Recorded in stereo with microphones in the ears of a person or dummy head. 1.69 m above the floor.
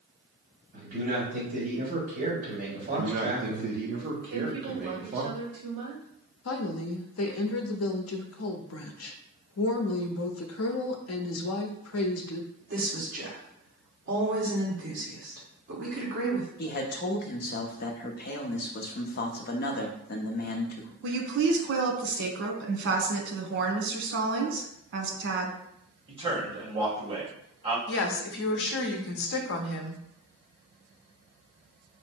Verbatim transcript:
I do not think that he ever cared to make a foxtrot. I do not think that he ever cared to make a foxtrot. Finally, they entered the village of Cold Branch. Warmly, both the colonel and his wife praised it. This was Jack, always an enthusiast, but we could agree with him. He had told himself that her paleness was from thoughts of another than the man to. Will you please coil up the stake rope and fasten it to the horn, Mister Stallings? Asked Tad. He turned and walked away. Um, yes, if you are sure you can stick on him.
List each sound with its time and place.
0.7 s a man speaking: 40° right (ahead or behind), 2 m
2.8 s a man speaking: 40° right (ahead or behind), 0.8 m
4.3 s a woman speaking: 50° right (ahead or behind), 2 m
6.5 s a woman speaking: 85° left, 0.7 m
12.7 s a woman speaking: 50° right (ahead or behind), 1.6 m
16.6 s a man speaking: 60° left (ahead or behind), 0.6 m
21.0 s a woman speaking: 75° right (ahead or behind), 1.0 m
26.1 s a man speaking: 15° right (ahead or behind), 1.3 m
27.9 s a woman speaking: 65° left (ahead or behind), 0.7 m